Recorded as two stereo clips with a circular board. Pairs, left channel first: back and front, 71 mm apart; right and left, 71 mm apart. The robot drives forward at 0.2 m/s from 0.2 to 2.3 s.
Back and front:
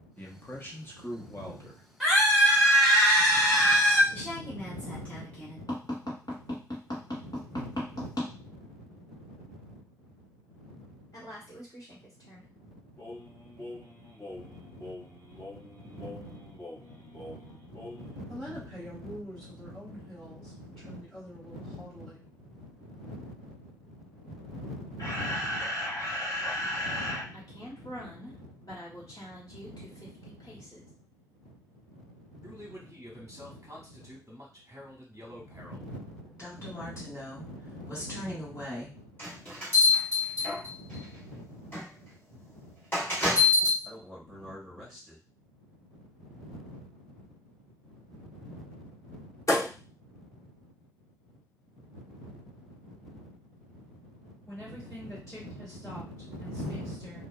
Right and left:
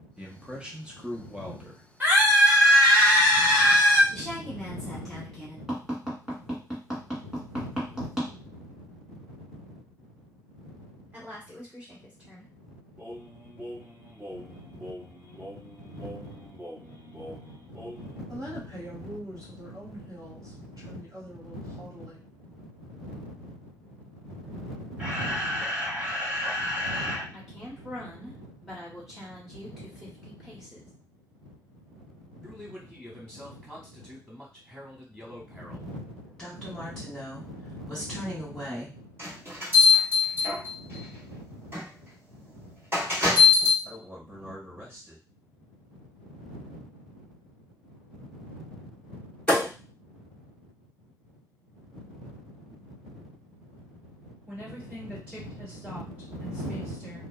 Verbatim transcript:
The impressions grew wilder. The Shaggy Man sat down again and... At last it was Grushenka's turn. Boom, boom, boom, boom, boom, boom, boom, boom, boom. The Lenape are rulers of their own hills, returned the other a little haughtily. I can't run, but I will challenge you to fifty paces. Truly would he of himself constitute the much heralded Yellow Peril. Doctor Martineau was turning away. I don't want Bernard arrested. When everything that ticked has stopped and space stared,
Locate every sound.
0.2 s a man speaking: 145° left, 0.6 m; by 1.8 s 165° left, 0.8 m
2.0 s a scream: 80° left, 1.0 m; by 4.0 s 90° left, 1.0 m
4.1 s a woman speaking: 160° right, 0.8 m
5.7 s tapping: 175° left, 1.2 m
11.1 s a woman speaking: 160° left, 1.5 m
13.0 s singing: 150° left, 0.9 m
18.3 s a woman speaking: 115° left, 1.3 m
25.0 s a camera shutter: 160° left, 1.2 m
27.3 s a woman speaking: 170° left, 1.4 m
32.4 s a man speaking: 20° left, 0.8 m
36.4 s a woman speaking: 170° right, 1.6 m
39.2 s a bell: 135° left, 1.6 m
43.9 s a man speaking: 80° left, 1.3 m
49.5 s a thud: 165° right, 0.9 m
54.5 s a woman speaking: 155° left, 1.8 m